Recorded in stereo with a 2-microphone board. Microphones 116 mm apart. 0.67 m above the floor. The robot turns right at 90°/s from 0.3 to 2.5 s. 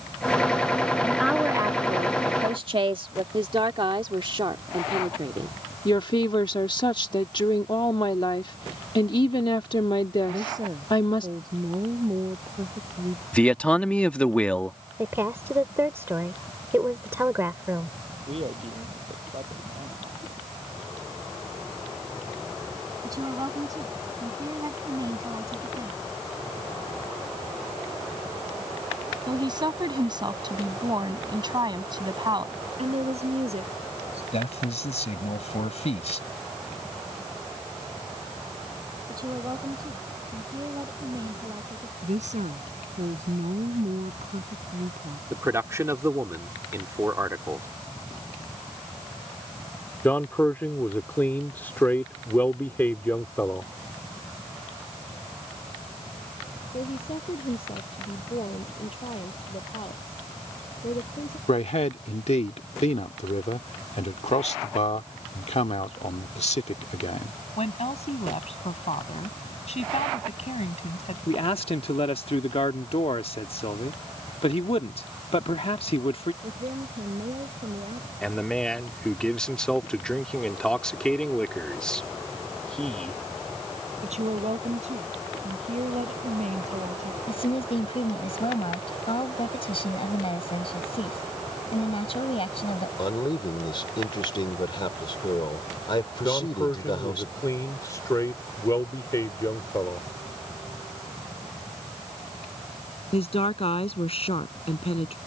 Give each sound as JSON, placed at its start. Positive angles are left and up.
{"t": 1.0, "sound": "a woman speaking", "azimuth_deg": 165}
{"t": 3.3, "sound": "a woman speaking", "side_deg": -45}
{"t": 5.8, "sound": "a woman speaking", "side_deg": 40}
{"t": 10.3, "sound": "a woman speaking", "side_deg": -35}
{"t": 13.3, "sound": "a man speaking", "side_deg": 10}
{"t": 15.0, "sound": "a woman speaking", "side_deg": -20}
{"t": 18.3, "sound": "a man speaking", "side_deg": -55}
{"t": 23.0, "sound": "a woman speaking", "side_deg": -30}
{"t": 29.3, "sound": "a woman speaking", "side_deg": -40}
{"t": 32.8, "sound": "a woman speaking", "side_deg": -60}
{"t": 34.3, "sound": "a man speaking", "side_deg": 65}
{"t": 39.1, "sound": "a woman speaking", "side_deg": -35}
{"t": 42.0, "sound": "a woman speaking", "side_deg": -80}
{"t": 45.3, "sound": "a man speaking", "side_deg": -25}
{"t": 50.0, "sound": "a man speaking", "side_deg": 20}
{"t": 56.7, "sound": "a woman speaking", "side_deg": 50}
{"t": 61.5, "sound": "a man speaking", "side_deg": 65}
{"t": 67.6, "sound": "a woman speaking", "side_deg": 65}
{"t": 71.3, "sound": "a man speaking", "side_deg": 55}
{"t": 76.4, "sound": "a woman speaking", "side_deg": -60}
{"t": 78.2, "sound": "a man speaking", "side_deg": 5}
{"t": 84.0, "sound": "a woman speaking", "side_deg": -70}
{"t": 87.3, "sound": "a woman speaking", "side_deg": 55}
{"t": 93.0, "sound": "a man speaking", "side_deg": 45}
{"t": 96.2, "sound": "a man speaking", "side_deg": 30}
{"t": 103.1, "sound": "a woman speaking", "side_deg": 55}